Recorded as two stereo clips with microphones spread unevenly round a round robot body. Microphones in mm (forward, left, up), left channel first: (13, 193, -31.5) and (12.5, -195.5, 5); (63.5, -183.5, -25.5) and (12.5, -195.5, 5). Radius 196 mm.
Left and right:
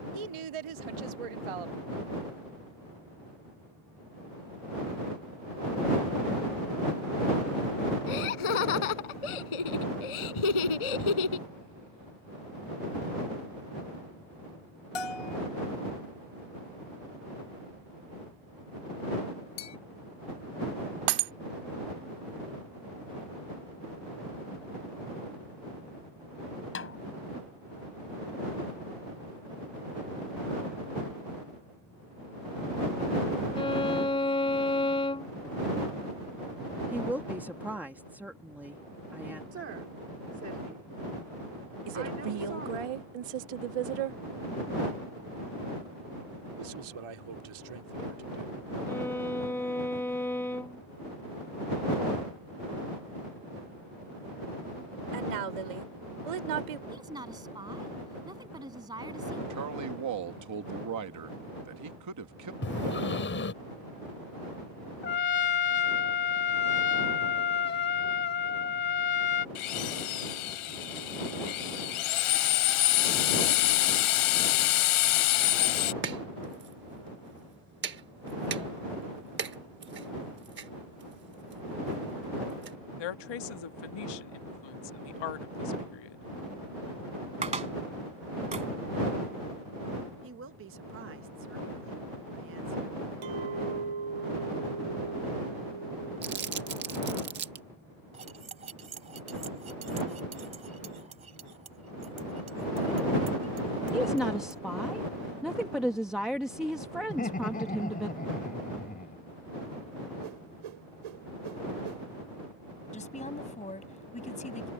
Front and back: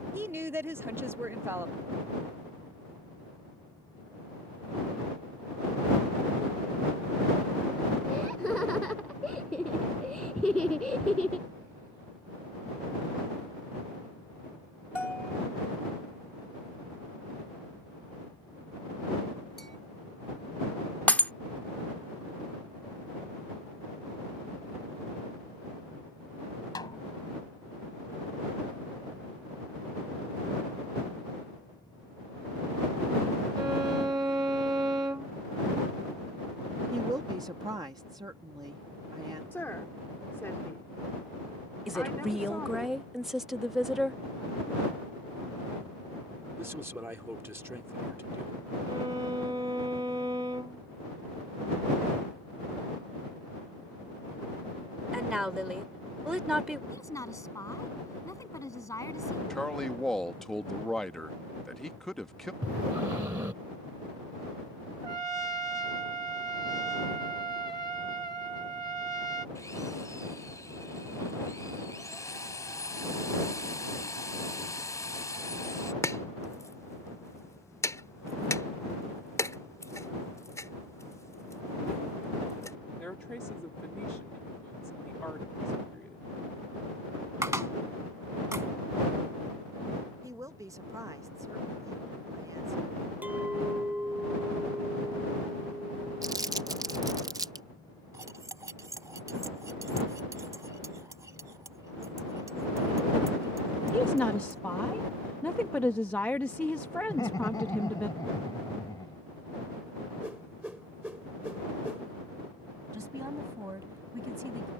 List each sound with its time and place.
0.1 s a woman speaking: 105° right
8.1 s laughter: 100° left
14.9 s a bell: 95° left
19.6 s a bell: 135° left
21.1 s breaking glass: 60° right
26.8 s a snare drum: 30° left
33.6 s a violin: 160° left
36.9 s a woman speaking: straight behind
39.5 s a woman speaking: 35° right
41.9 s a woman speaking: 70° right
46.6 s a man speaking: 110° right
48.9 s a violin: 165° left
55.1 s a woman speaking: 85° right
56.9 s a woman speaking: 10° right
59.5 s a man speaking: 50° right
62.6 s breathing: 150° left
65.0 s a trumpet: 150° left
69.5 s a drill: 85° left
76.0 s chopping: 25° right
83.0 s a woman speaking: 85° left
87.4 s a cupboard door: 165° right
90.2 s a woman speaking: 135° right
93.2 s a clink: 110° right
96.2 s crumpling: 150° right
98.1 s cutlery clinking: 165° right
103.9 s a woman speaking: 5° left
107.1 s laughter: 20° left
110.2 s a whoosh: 105° right
112.9 s a woman speaking: 165° left